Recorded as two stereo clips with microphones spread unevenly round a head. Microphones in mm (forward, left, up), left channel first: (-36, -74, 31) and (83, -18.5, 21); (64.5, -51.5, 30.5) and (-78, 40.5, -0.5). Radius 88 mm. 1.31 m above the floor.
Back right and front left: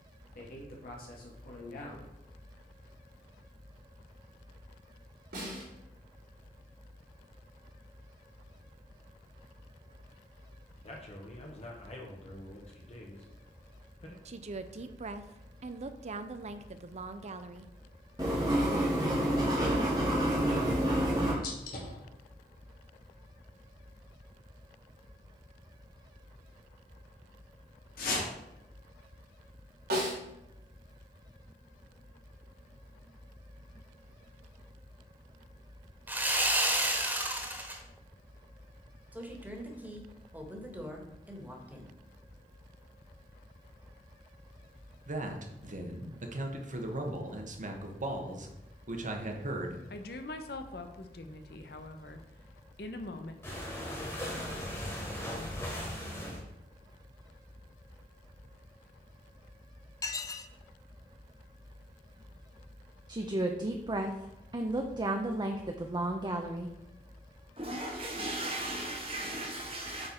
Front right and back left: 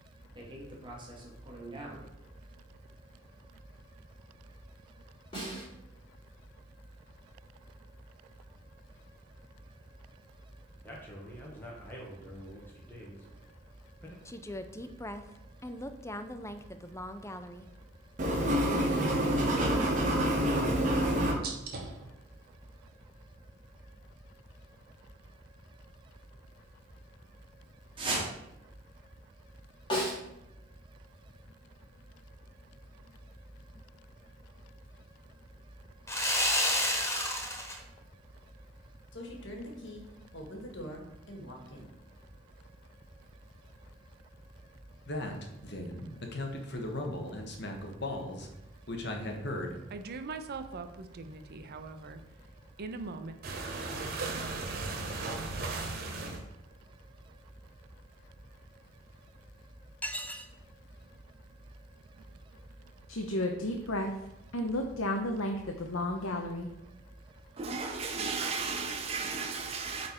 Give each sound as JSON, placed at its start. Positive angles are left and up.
{"t": 0.3, "sound": "a man speaking", "azimuth_deg": -150, "distance_m": 2.0}
{"t": 5.3, "sound": "a snare drum", "azimuth_deg": 30, "distance_m": 3.5}
{"t": 10.8, "sound": "a man speaking", "azimuth_deg": -115, "distance_m": 1.4}
{"t": 14.2, "sound": "a woman speaking", "azimuth_deg": 45, "distance_m": 0.5}
{"t": 18.2, "sound": "writing", "azimuth_deg": 95, "distance_m": 1.4}
{"t": 21.4, "sound": "a gunshot", "azimuth_deg": 175, "distance_m": 1.5}
{"t": 28.0, "sound": "a whoosh", "azimuth_deg": -150, "distance_m": 2.5}
{"t": 29.9, "sound": "a snare drum", "azimuth_deg": 30, "distance_m": 2.5}
{"t": 36.1, "sound": "sawing", "azimuth_deg": -45, "distance_m": 1.1}
{"t": 39.1, "sound": "a woman speaking", "azimuth_deg": -55, "distance_m": 1.7}
{"t": 45.1, "sound": "a man speaking", "azimuth_deg": 0, "distance_m": 1.3}
{"t": 49.9, "sound": "a woman speaking", "azimuth_deg": 180, "distance_m": 0.7}
{"t": 53.4, "sound": "breathing", "azimuth_deg": 145, "distance_m": 1.2}
{"t": 60.0, "sound": "dishes clattering", "azimuth_deg": -100, "distance_m": 0.5}
{"t": 63.1, "sound": "a woman speaking", "azimuth_deg": -35, "distance_m": 0.7}
{"t": 67.6, "sound": "a toilet flushing", "azimuth_deg": 85, "distance_m": 0.8}